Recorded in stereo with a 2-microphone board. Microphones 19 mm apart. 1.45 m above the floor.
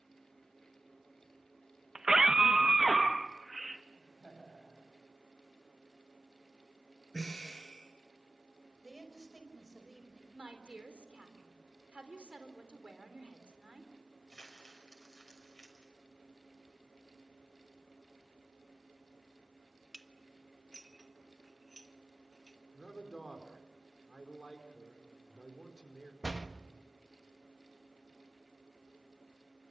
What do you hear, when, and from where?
1.9 s a scream: 35° right (ahead or behind), 1.4 m; by 3.8 s 20° right (ahead or behind), 2.5 m
3.9 s laughter: 10° right (ahead or behind), 8 m
7.1 s breathing: 35° left (ahead or behind), 4.5 m
8.8 s a man speaking: 5° left (ahead or behind), 5.5 m
10.3 s a woman speaking: 80° right, 4 m
14.3 s crumpling: 35° left (ahead or behind), 6.5 m
19.9 s dishes clattering: 15° right (ahead or behind), 1.1 m
22.7 s a man speaking: 45° left (ahead or behind), 4.5 m
26.2 s a door slam: 30° right (ahead or behind), 1.5 m